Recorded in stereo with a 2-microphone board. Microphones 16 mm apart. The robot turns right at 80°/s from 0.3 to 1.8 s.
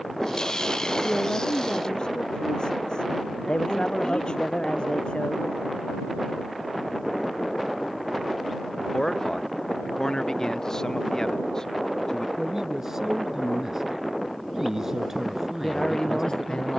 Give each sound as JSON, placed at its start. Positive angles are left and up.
{"t": 1.0, "sound": "a woman speaking", "side_deg": 0}
{"t": 3.4, "sound": "a man speaking", "side_deg": 80}
{"t": 8.8, "sound": "a man speaking", "side_deg": 35}
{"t": 12.4, "sound": "a man speaking", "side_deg": -30}
{"t": 15.6, "sound": "a man speaking", "side_deg": 45}